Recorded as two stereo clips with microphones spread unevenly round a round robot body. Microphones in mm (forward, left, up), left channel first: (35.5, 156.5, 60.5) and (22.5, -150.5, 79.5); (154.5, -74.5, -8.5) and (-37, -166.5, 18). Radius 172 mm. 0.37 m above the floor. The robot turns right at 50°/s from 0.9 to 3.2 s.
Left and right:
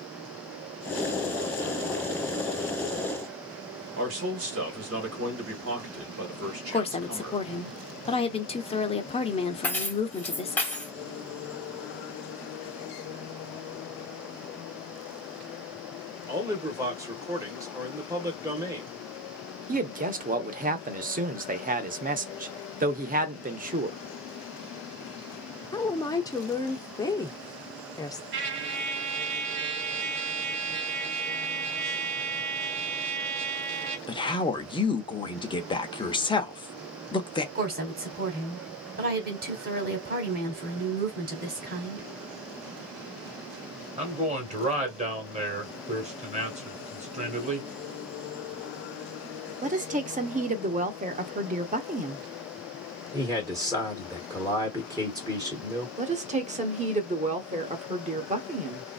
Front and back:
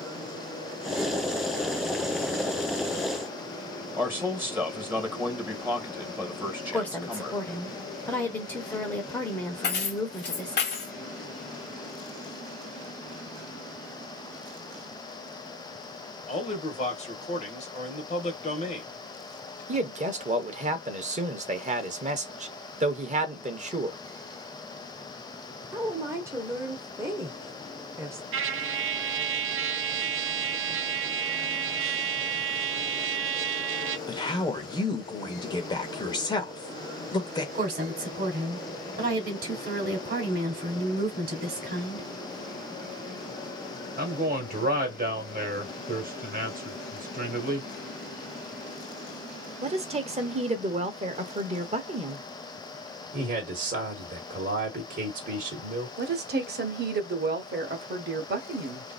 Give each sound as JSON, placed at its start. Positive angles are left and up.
{"t": 4.0, "sound": "a man speaking", "azimuth_deg": -70, "distance_m": 2.0}
{"t": 6.7, "sound": "a woman speaking", "azimuth_deg": 75, "distance_m": 0.9}
{"t": 9.6, "sound": "keys jangling", "azimuth_deg": 5, "distance_m": 1.6}
{"t": 16.3, "sound": "a man speaking", "azimuth_deg": -15, "distance_m": 1.8}
{"t": 19.7, "sound": "a man speaking", "azimuth_deg": -130, "distance_m": 0.8}
{"t": 25.7, "sound": "a woman speaking", "azimuth_deg": 130, "distance_m": 0.8}
{"t": 28.3, "sound": "a trumpet", "azimuth_deg": -145, "distance_m": 0.6}
{"t": 34.1, "sound": "a woman speaking", "azimuth_deg": 40, "distance_m": 0.8}
{"t": 37.5, "sound": "a woman speaking", "azimuth_deg": -135, "distance_m": 1.8}
{"t": 44.0, "sound": "a man speaking", "azimuth_deg": -150, "distance_m": 1.7}
{"t": 49.6, "sound": "a woman speaking", "azimuth_deg": -125, "distance_m": 0.9}
{"t": 53.1, "sound": "a man speaking", "azimuth_deg": -165, "distance_m": 1.0}
{"t": 56.0, "sound": "a woman speaking", "azimuth_deg": -150, "distance_m": 1.0}